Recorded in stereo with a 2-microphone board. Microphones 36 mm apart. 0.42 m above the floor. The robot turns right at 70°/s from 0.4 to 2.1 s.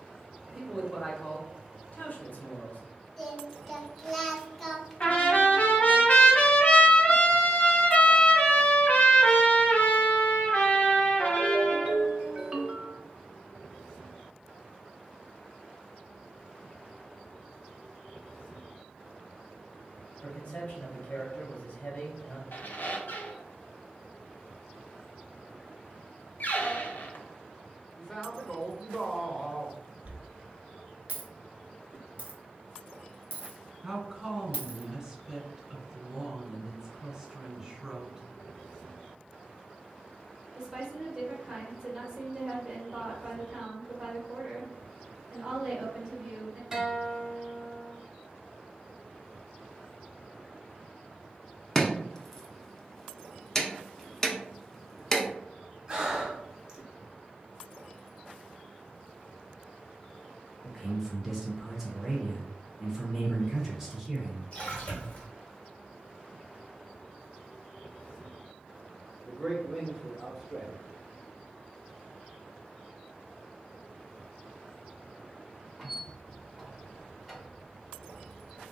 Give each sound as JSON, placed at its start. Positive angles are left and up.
{"t": 0.5, "sound": "a man speaking", "azimuth_deg": -10, "distance_m": 1.1}
{"t": 3.2, "sound": "singing", "side_deg": 5, "distance_m": 0.7}
{"t": 5.0, "sound": "a trumpet", "side_deg": 50, "distance_m": 1.1}
{"t": 11.2, "sound": "a ringtone", "side_deg": -30, "distance_m": 0.9}
{"t": 20.2, "sound": "a man speaking", "side_deg": 45, "distance_m": 1.8}
{"t": 22.5, "sound": "a squeak", "side_deg": 65, "distance_m": 0.6}
{"t": 28.0, "sound": "a man speaking", "side_deg": 10, "distance_m": 1.1}
{"t": 30.1, "sound": "a dropped coin", "side_deg": -45, "distance_m": 0.6}
{"t": 33.8, "sound": "a woman speaking", "side_deg": -15, "distance_m": 1.6}
{"t": 40.5, "sound": "a woman speaking", "side_deg": -20, "distance_m": 1.2}
{"t": 46.7, "sound": "a guitar", "side_deg": -15, "distance_m": 0.9}
{"t": 51.8, "sound": "chopping", "side_deg": 15, "distance_m": 0.7}
{"t": 55.9, "sound": "breathing", "side_deg": -20, "distance_m": 0.9}
{"t": 60.6, "sound": "a man speaking", "side_deg": -5, "distance_m": 0.9}
{"t": 64.5, "sound": "a splash", "side_deg": 35, "distance_m": 1.5}
{"t": 69.3, "sound": "a man speaking", "side_deg": -10, "distance_m": 1.3}
{"t": 75.8, "sound": "a squeak", "side_deg": -5, "distance_m": 0.8}